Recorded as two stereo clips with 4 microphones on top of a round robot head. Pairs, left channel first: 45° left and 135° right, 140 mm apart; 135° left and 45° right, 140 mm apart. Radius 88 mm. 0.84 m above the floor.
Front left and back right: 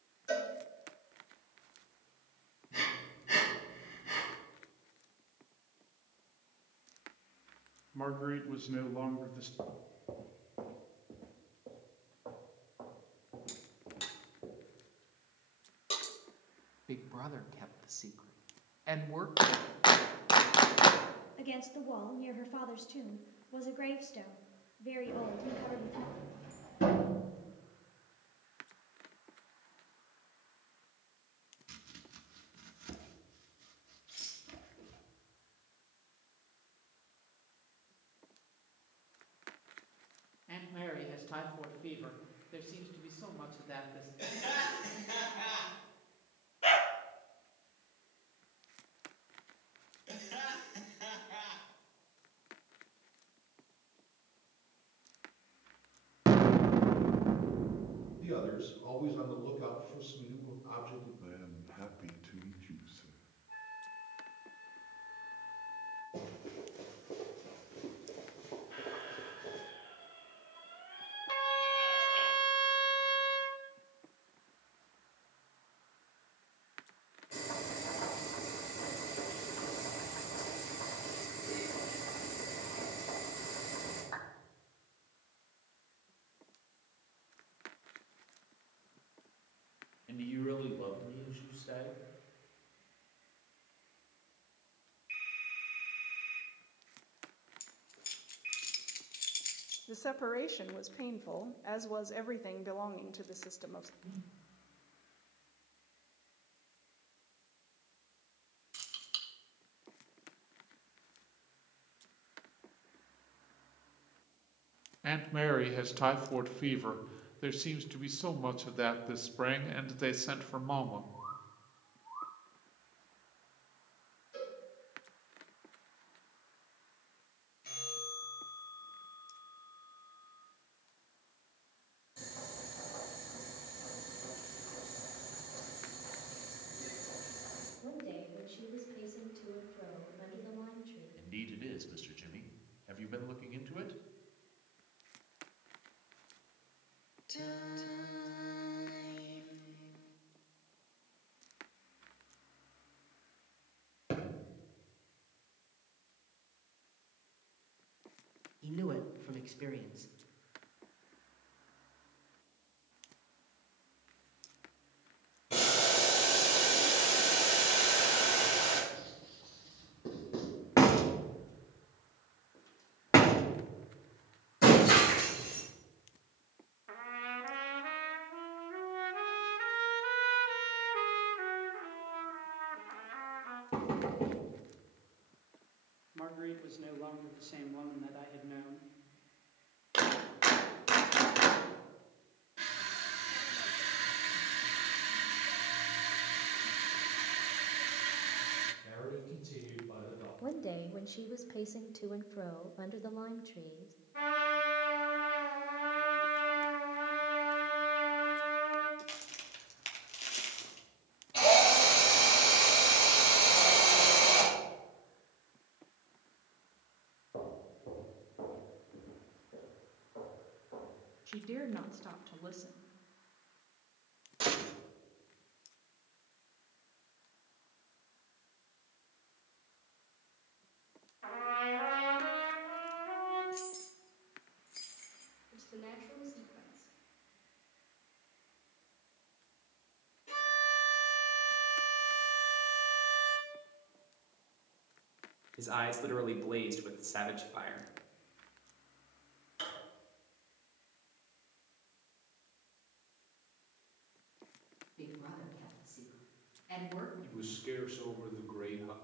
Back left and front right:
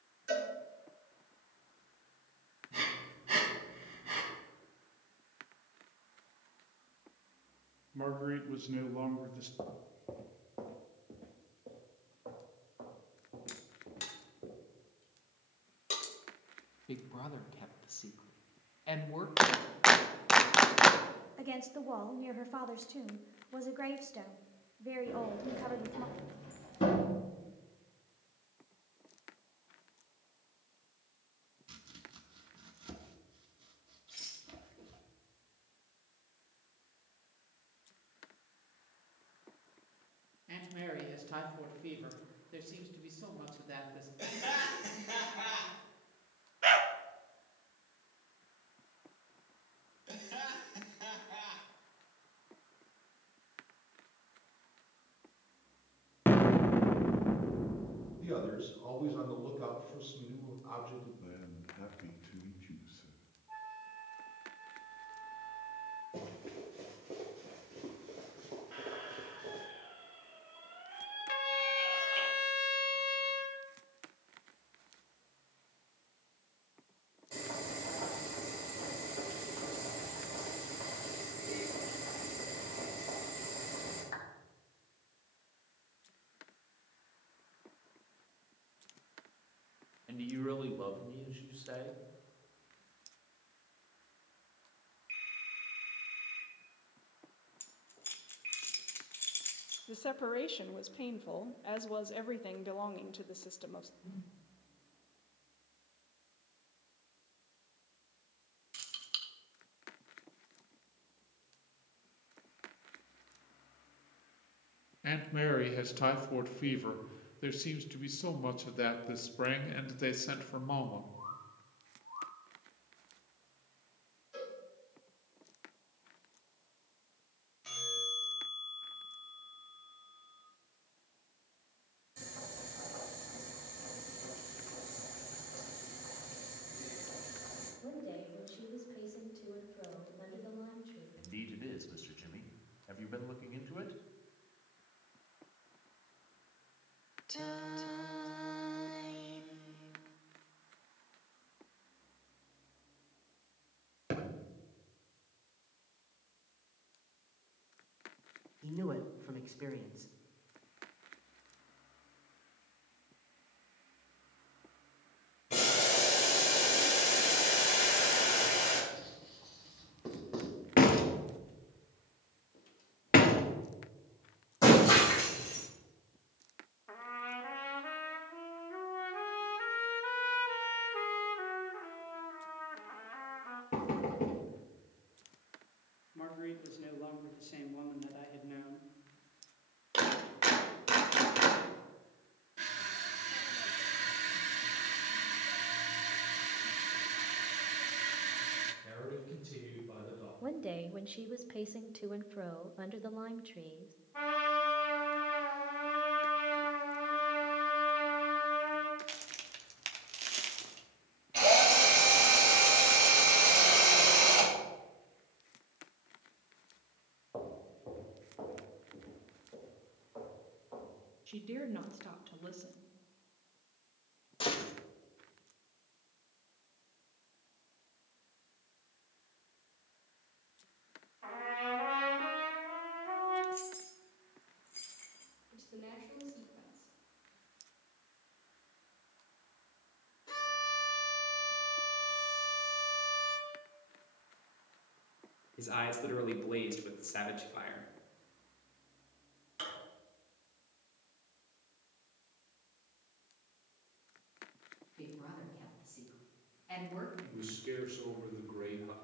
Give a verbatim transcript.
Marguerite was no longer the Big Brother kept the secret and worked. Against the wall, near her father's tomb, was a gravestone, very old and covered with moss. Aunt Mary has typhoid fever. There seems to be so much of that this The others, always on the lookout for some new object. I am happy to meet you, sir. And do you really love me as you say? The separation was painful, as was everything belonging to the system of... Aunt Mary has typhoid fever. There seems to be so much of that this spring, and they sent for Mama. One day, when she was pacing to and fro under the lime tree... Indeed it is, Mister Jimmy. Have you been looking into it? Time. He knew it from experience. Marguerite was no longer the same woman that I had known. Narrative continued by the dog. One day, when she was pacing to and fro under the lime trees... She dared not stop to listen. It's the natural sequence. His eyes literally blazed with savage fire. Big Brother kept the secret and worked. It was scarce over the great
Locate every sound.
0.3 s a cowbell: 20° right, 3 m
2.7 s breathing: 5° left, 3 m
7.9 s a man speaking: 35° right, 1.1 m
9.6 s footsteps: 165° left, 0.8 m; by 14.5 s 70° right, 3 m
13.5 s a crack: 95° left, 0.9 m
16.9 s a woman speaking: 170° left, 0.9 m
19.4 s a clap: 55° left, 0.7 m
21.4 s a woman speaking: 25° left, 0.9 m
25.1 s a sliding door: 75° left, 3 m
31.7 s chopping: 105° right, 0.9 m
34.1 s a rattle: 50° left, 5.5 m
40.5 s a man speaking: 35° right, 1.7 m
44.2 s laughter: 20° left, 4 m
46.6 s a dog barking: 5° right, 0.7 m
50.1 s laughter: 100° right, 1.9 m
56.3 s an explosion: 165° right, 0.7 m
58.2 s a man speaking: 30° left, 4 m
61.2 s a man speaking: 140° left, 0.9 m
63.5 s a flute: 35° left, 1.2 m
66.1 s running footsteps: 10° left, 3.5 m; by 69.6 s 15° right, 2.5 m
68.7 s a squeak: 35° left, 1.9 m
71.3 s a trumpet: 105° left, 1.1 m
77.3 s boiling: 5° left, 4.5 m
84.1 s a clap: 110° left, 1.6 m
90.1 s a man speaking: 35° left, 1.5 m
95.1 s a phone ringing: 5° left, 4 m
97.6 s keys jangling: 60° left, 0.6 m
99.9 s a woman speaking: 105° left, 0.5 m
104.0 s a whoosh: 170° right, 0.7 m
108.7 s keys jangling: 65° right, 1.0 m
115.0 s a man speaking: 140° left, 0.8 m
121.1 s a bird: 120° left, 0.8 m
124.3 s a cowbell: 45° left, 5 m
127.6 s a bell: 45° left, 1.7 m
132.2 s boiling: 10° right, 4 m
137.8 s a woman speaking: 65° left, 4.5 m
141.2 s a man speaking: 155° right, 1.3 m
147.3 s singing: 50° left, 0.5 m
154.1 s a thud: 5° right, 1.6 m
158.6 s a man speaking: 120° right, 1.3 m
165.5 s boiling: 90° left, 2.5 m
168.9 s writing: 40° left, 4 m
170.8 s a door slam: 115° left, 1.1 m
174.6 s breaking glass: 65° left, 5 m
176.9 s a trumpet: 150° right, 0.9 m
183.7 s knocking: 100° left, 1.8 m
186.1 s a man speaking: 170° left, 1.4 m
189.9 s a clap: 90° right, 1.7 m
192.6 s crushing: 85° right, 0.6 m
198.8 s a man speaking: 30° left, 4 m
200.4 s a woman speaking: 25° left, 0.7 m
204.1 s a trumpet: 55° left, 3.5 m
209.0 s a crack: straight ahead, 1.0 m
211.3 s a drill: 10° right, 3.5 m
217.3 s footsteps: 35° left, 5.5 m; by 220.9 s 30° left, 8 m
221.3 s a woman speaking: 70° right, 1.3 m
224.4 s a gunshot: straight behind, 1.0 m
231.2 s a trumpet: 10° left, 5.5 m
233.5 s keys jangling: 60° left, 1.2 m
235.5 s a woman speaking: 45° right, 3 m
240.3 s a violin: 75° left, 1.3 m
245.6 s a man speaking: 160° left, 1.7 m
249.6 s dishes clattering: straight ahead, 4 m
255.0 s a woman speaking: 50° left, 5.5 m
257.2 s a man speaking: 40° right, 3 m